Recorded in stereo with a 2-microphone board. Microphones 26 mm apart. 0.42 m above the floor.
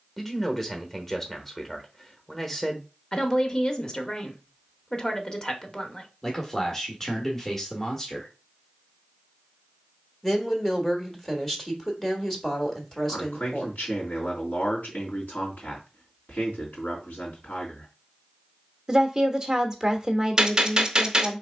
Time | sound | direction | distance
0.2 | a man speaking | 15° left (ahead or behind) | 0.9 m
3.1 | a woman speaking | 30° left (ahead or behind) | 1.0 m
6.2 | a man speaking | 20° left (ahead or behind) | 1.1 m
10.2 | a woman speaking | 15° left (ahead or behind) | 1.5 m
13.1 | a man speaking | 75° left (ahead or behind) | 2.5 m
18.9 | a woman speaking | 20° right (ahead or behind) | 0.9 m
20.4 | a gunshot | 25° right (ahead or behind) | 0.8 m